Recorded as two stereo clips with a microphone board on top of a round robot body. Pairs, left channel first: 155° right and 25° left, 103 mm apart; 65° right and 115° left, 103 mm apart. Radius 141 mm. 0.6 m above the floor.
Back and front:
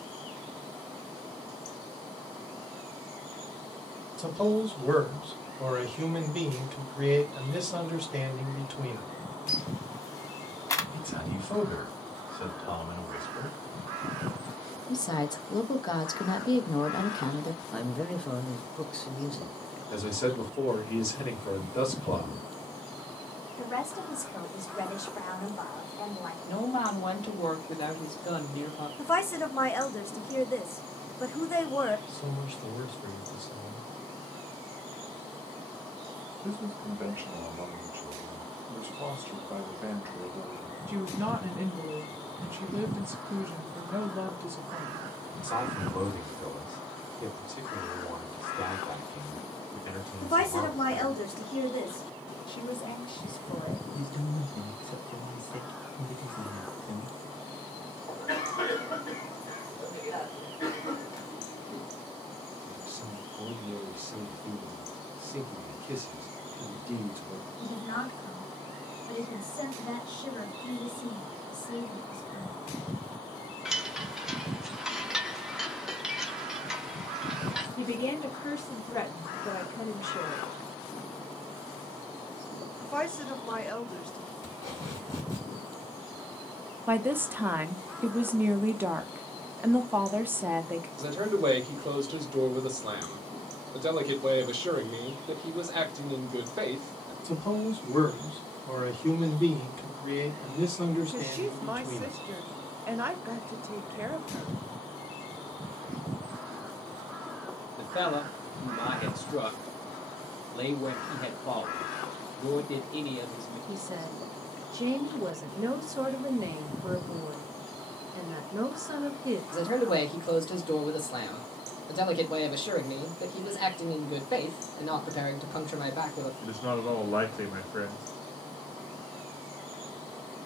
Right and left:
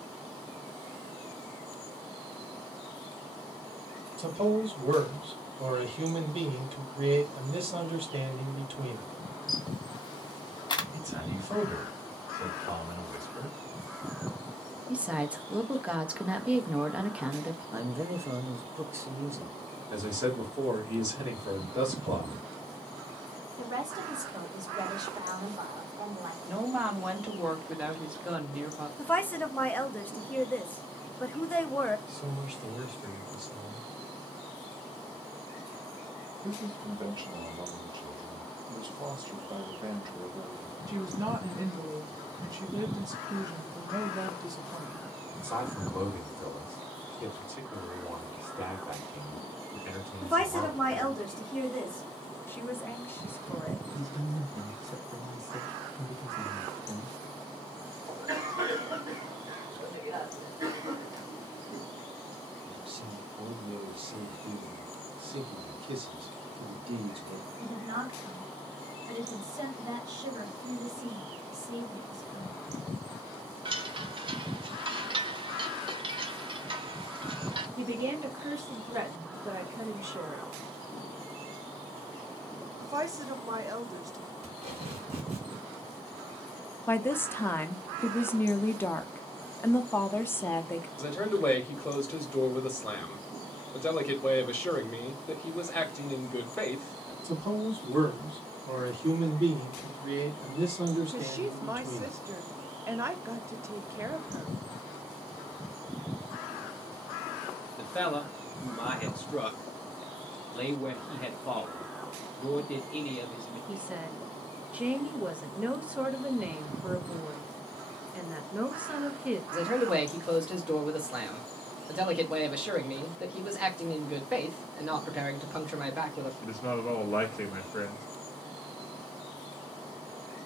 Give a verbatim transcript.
Suppose words or a human being to create a misunderstanding between them. It's how you further, said Tom in a whisper. Besides, local gods could not be ignored on account of the... I'm very fond of books and music. As I said before, he is heading for a dust cloud. The rest of his coat is reddish brown above and light. No man went to work without his gun near him. Suffice it of my elders to hear this, but who they were... So much the worse for you this morning. This is conventional among the children. It was fostered by the banter of the... She was not an invalid, and she lived in seclusion with no love disappointment. Aside from clothing, Phyllis, he had particularly wanted to stag acting to entertain... Suffice it of my elders to hear this. She was anxious for it. He's doing nothing except for my sake, and because he loved him. Some ordinary Saint human sinking the kisses to the deeds were... It had not come, but it had sent that shiver through the sea to save him his friend. He began to curse and threaten, but I cut him short. Suffice it of my elders. By this time, it was nearly dark, and the father said they... As I turned away, he closed his door with a slam, a delicate way of assuring me that he was acting in good faith. Suppose words or a human being to create a misunderstanding. Because she's my sister, and I've got to take care of her. The fella whom I had struck lay where he had fallen, nor did any of his men. He said, James wasn't no sort of a name for a boy, and that no son of his. As I turned away, he closed his door with a slam, a delicate way of assuring me that he was acting in good faith and not preparing to puncture my bacula. It is not at all likely, my friend.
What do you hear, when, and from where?
4.2 s a man speaking: 105° left, 1.4 m
9.5 s a camera shutter: 100° right, 0.6 m
10.9 s a man speaking: 165° left, 1.7 m
14.9 s a woman speaking: 175° right, 0.7 m
17.7 s a man speaking: 135° left, 0.7 m
19.9 s a man speaking: 155° left, 1.5 m
23.6 s a woman speaking: 150° left, 1.5 m
26.4 s a woman speaking: 170° right, 1.2 m
29.0 s a woman speaking: 120° right, 0.7 m
32.1 s a man speaking: 170° right, 1.3 m
36.4 s a man speaking: 85° left, 1.0 m
40.9 s a woman speaking: 80° left, 1.2 m
45.4 s a man speaking: 175° left, 1.8 m
50.2 s a woman speaking: 155° right, 1.1 m
52.5 s a woman speaking: 130° right, 0.9 m
53.9 s a man speaking: 165° left, 1.8 m
58.1 s a cough: 155° left, 1.6 m
62.7 s a man speaking: 95° left, 1.2 m
67.6 s a woman speaking: 170° left, 1.8 m
73.7 s a chime: 105° left, 0.7 m
77.8 s a woman speaking: 160° left, 0.9 m
82.8 s a woman speaking: 130° left, 0.6 m
84.4 s tape being pulled: 145° left, 1.3 m
86.9 s a woman speaking: 25° right, 0.6 m
91.0 s a man speaking: 5° right, 0.9 m
97.2 s a man speaking: 150° left, 1.8 m
101.1 s a woman speaking: 70° left, 0.6 m
107.8 s a man speaking: 140° right, 0.8 m
113.7 s a woman speaking: 45° left, 0.8 m
119.5 s a man speaking: 170° right, 1.1 m
126.4 s a man speaking: 115° right, 1.7 m